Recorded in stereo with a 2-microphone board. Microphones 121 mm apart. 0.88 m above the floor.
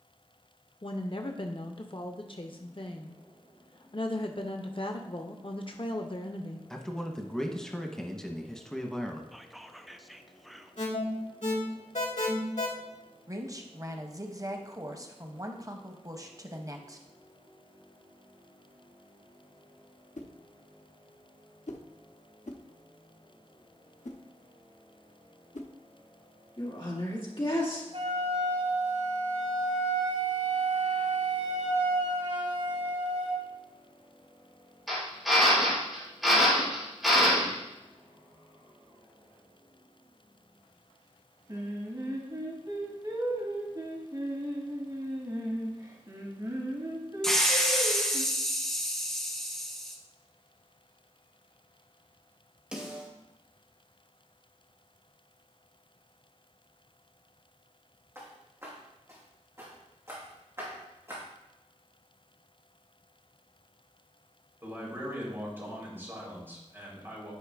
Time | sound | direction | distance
0.8 | a woman speaking | 45° left (ahead or behind) | 0.5 m
6.7 | a man speaking | 5° left (ahead or behind) | 0.8 m
9.3 | whispering | centre (ahead or behind) | 0.5 m
10.8 | an alarm | 75° left (ahead or behind) | 2.5 m
13.3 | a woman speaking | 30° right (ahead or behind) | 0.6 m
20.2 | a whoosh | 85° left | 0.7 m
26.6 | a woman speaking | 45° left (ahead or behind) | 2 m
27.9 | a flute | 75° right (ahead or behind) | 2 m
34.9 | a drill | centre (ahead or behind) | 3.5 m
41.5 | singing | 35° right (ahead or behind) | 1.4 m
47.2 | a hiss | 5° left (ahead or behind) | 1.0 m
52.7 | a snare drum | 10° right (ahead or behind) | 2.5 m
58.1 | footsteps | 20° right (ahead or behind) | 2.5 m
64.6 | a man speaking | 20° right (ahead or behind) | 3.5 m